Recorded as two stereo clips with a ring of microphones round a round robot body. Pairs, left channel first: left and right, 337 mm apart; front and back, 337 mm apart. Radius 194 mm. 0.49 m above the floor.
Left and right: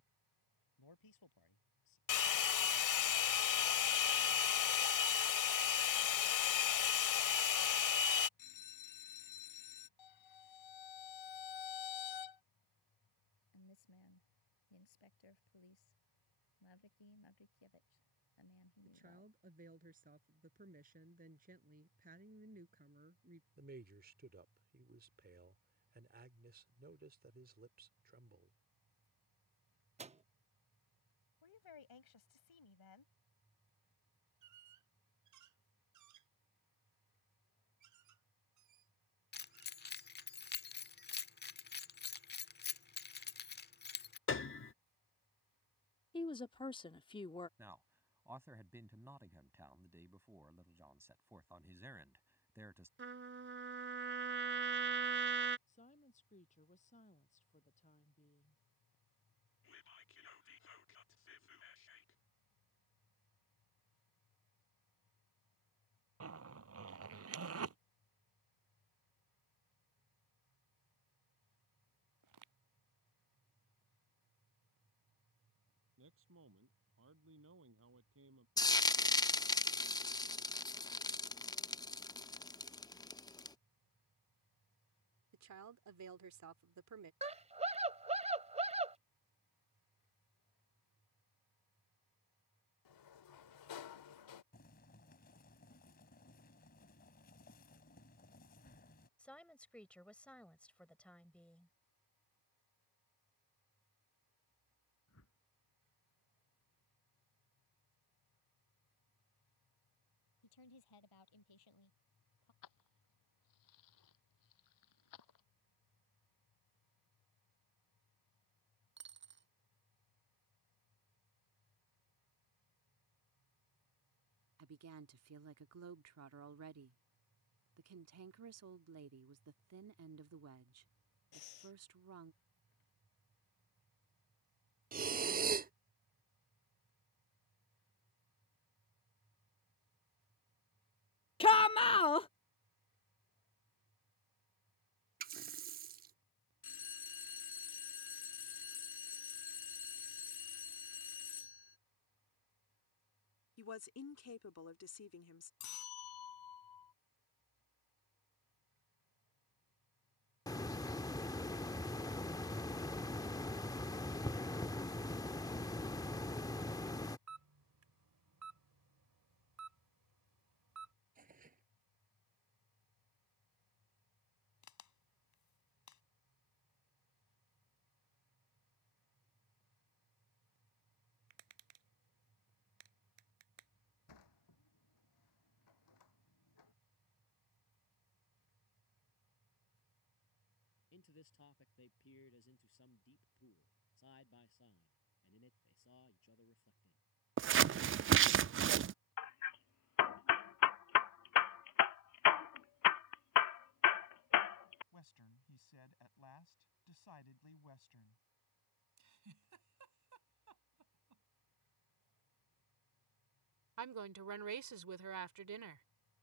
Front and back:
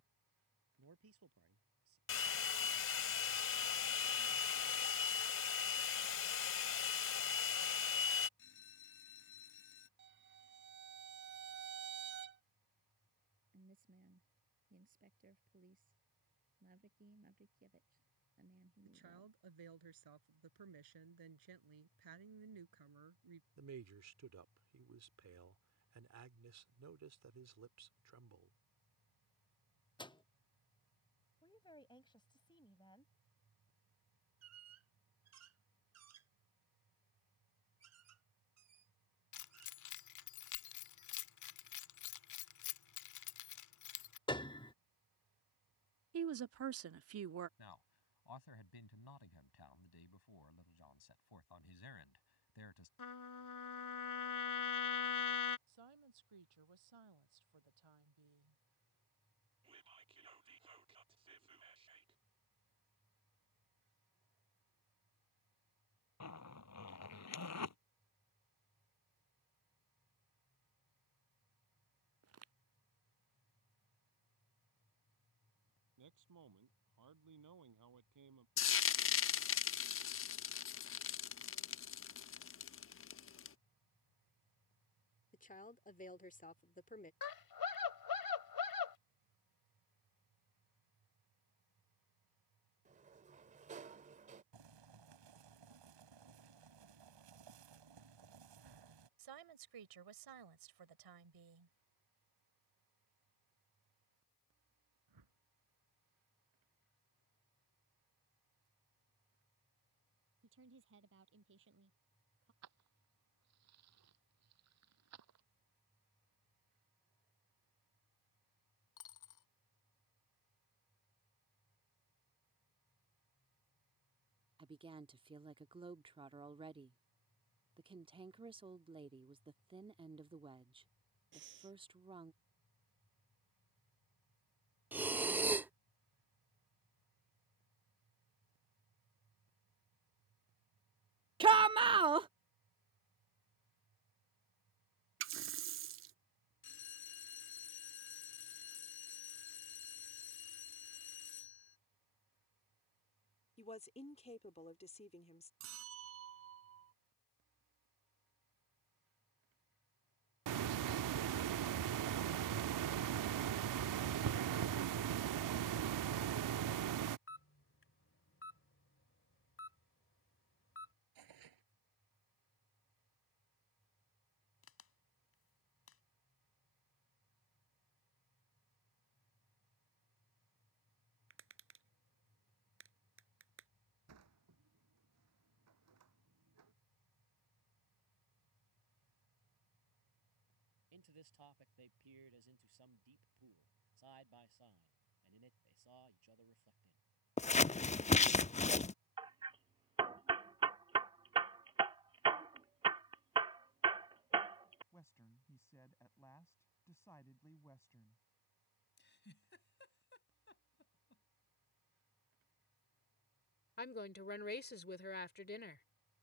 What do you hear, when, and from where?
0.8 s a man speaking: 125° left
2.1 s a hair dryer: 55° left
8.4 s a bell: 60° left
10.0 s a violin: 120° left
13.5 s a woman speaking: 110° left
18.9 s a woman speaking: 160° right
23.6 s a man speaking: 150° right
30.0 s a microwave: 55° right
31.4 s a woman speaking: 80° left
34.4 s a squeak: 135° right
39.3 s keys jangling: 30° left
44.3 s a piano: 70° left
46.1 s a woman speaking: 160° left
47.6 s a man speaking: 5° right
53.0 s a trumpet: 30° right
55.7 s a woman speaking: 160° left
59.6 s whispering: 115° left
66.2 s a zipper: 40° right
72.2 s footsteps: 135° right
76.0 s a man speaking: 150° right
78.6 s frying: 15° left
85.3 s a woman speaking: 65° right
87.2 s a scream: 20° right
92.8 s a sliding door: 110° left
94.5 s boiling: 155° left
99.2 s a woman speaking: 175° left
105.1 s a whoosh: 145° left
110.4 s a woman speaking: 120° left
112.6 s keys jangling: 130° left
119.0 s a dropped coin: 30° right
124.6 s a woman speaking: 110° right
131.3 s breathing: 120° left
134.9 s breathing: 100° right
141.4 s a shout: 135° left
145.2 s a running tap: 145° right
146.6 s a bell: 45° left
153.6 s a woman speaking: 65° left
155.6 s a bell: 125° left
160.5 s a hiss: 170° left
167.3 s a camera shutter: 55° right
171.2 s tearing paper: 160° right
174.6 s a crack: 55° left
181.3 s tapping: 130° right
184.1 s a sliding door: 130° left
190.9 s a man speaking: 150° left
197.4 s scissors: 60° right
199.2 s hammering: 105° left
204.9 s a man speaking: 85° left
209.0 s a giggle: 55° right
213.8 s a woman speaking: 60° right